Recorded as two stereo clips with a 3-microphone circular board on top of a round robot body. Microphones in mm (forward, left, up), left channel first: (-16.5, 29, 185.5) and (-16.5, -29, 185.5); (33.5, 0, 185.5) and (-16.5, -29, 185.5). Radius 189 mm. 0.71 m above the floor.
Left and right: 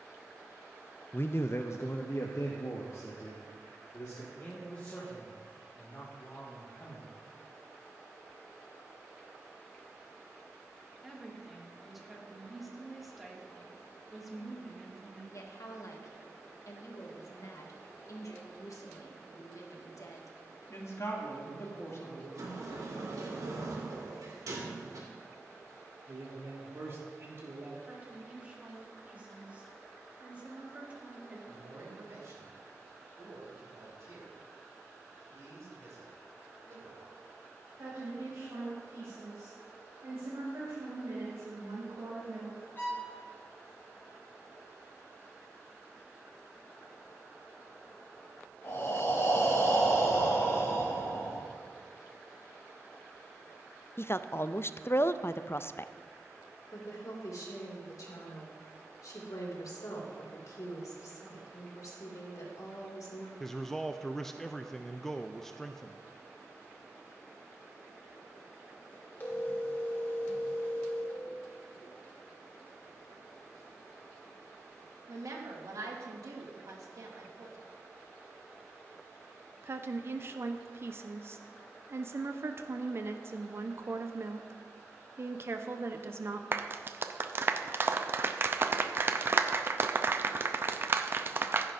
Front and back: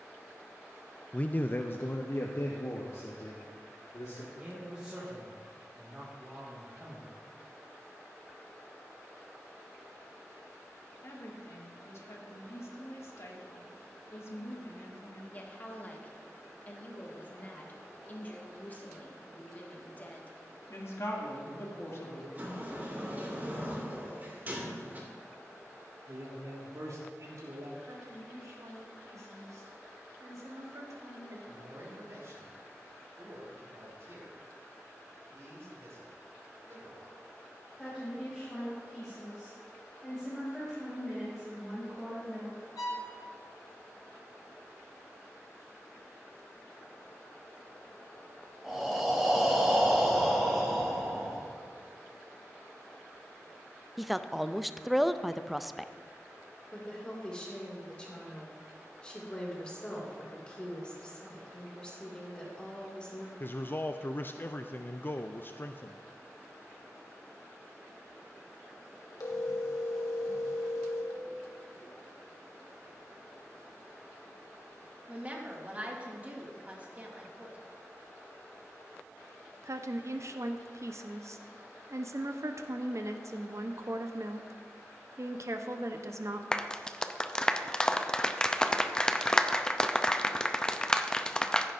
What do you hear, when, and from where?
1.1 s a man speaking: 85° left, 0.6 m; by 4.2 s 60° left, 2 m
4.3 s a man speaking: 140° left, 2 m
11.0 s a woman speaking: 5° right, 2 m
15.3 s a woman speaking: 85° left, 2 m
20.7 s a man speaking: 60° left, 2.5 m
22.4 s a sliding door: 95° right, 2.5 m
26.1 s a man speaking: 130° right, 3.5 m
27.8 s a woman speaking: 155° right, 3.5 m
31.5 s a man speaking: 115° right, 4.5 m
37.7 s a woman speaking: 55° right, 4 m
42.8 s a violin: 35° left, 0.8 m
48.6 s breathing: 125° left, 2.5 m
54.0 s a woman speaking: 120° left, 0.6 m
56.7 s a woman speaking: 100° left, 2.5 m
63.4 s a man speaking: 10° left, 0.6 m
69.2 s a phone ringing: 40° left, 1.8 m
75.1 s a woman speaking: 90° right, 2.5 m
79.6 s a woman speaking: 130° right, 1.1 m
86.5 s a clap: 45° right, 0.7 m